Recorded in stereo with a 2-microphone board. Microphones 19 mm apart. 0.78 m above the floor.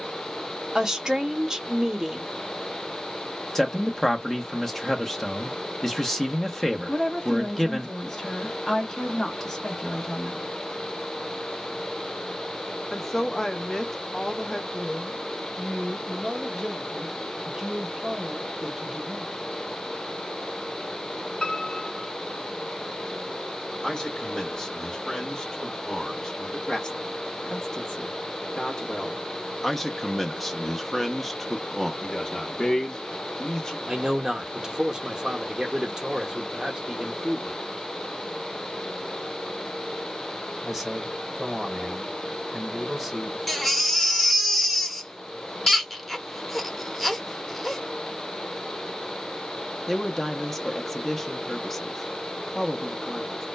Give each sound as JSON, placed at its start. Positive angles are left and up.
{"t": 0.8, "sound": "a woman speaking", "side_deg": -30, "distance_m": 0.8}
{"t": 3.5, "sound": "a man speaking", "side_deg": 20, "distance_m": 0.7}
{"t": 6.9, "sound": "a woman speaking", "side_deg": 30, "distance_m": 1.4}
{"t": 12.9, "sound": "a woman speaking", "side_deg": 25, "distance_m": 0.5}
{"t": 14.7, "sound": "a man speaking", "side_deg": -25, "distance_m": 1.1}
{"t": 21.4, "sound": "a piano", "side_deg": 35, "distance_m": 1.1}
{"t": 23.8, "sound": "a man speaking", "side_deg": 40, "distance_m": 1.3}
{"t": 26.7, "sound": "a man speaking", "side_deg": 40, "distance_m": 0.9}
{"t": 29.6, "sound": "a man speaking", "side_deg": 10, "distance_m": 0.6}
{"t": 32.0, "sound": "a man speaking", "side_deg": 25, "distance_m": 0.8}
{"t": 33.9, "sound": "a man speaking", "side_deg": -30, "distance_m": 0.8}
{"t": 40.6, "sound": "a man speaking", "side_deg": -5, "distance_m": 1.2}
{"t": 43.5, "sound": "a baby crying", "side_deg": 5, "distance_m": 0.7}
{"t": 49.9, "sound": "a woman speaking", "side_deg": 15, "distance_m": 0.6}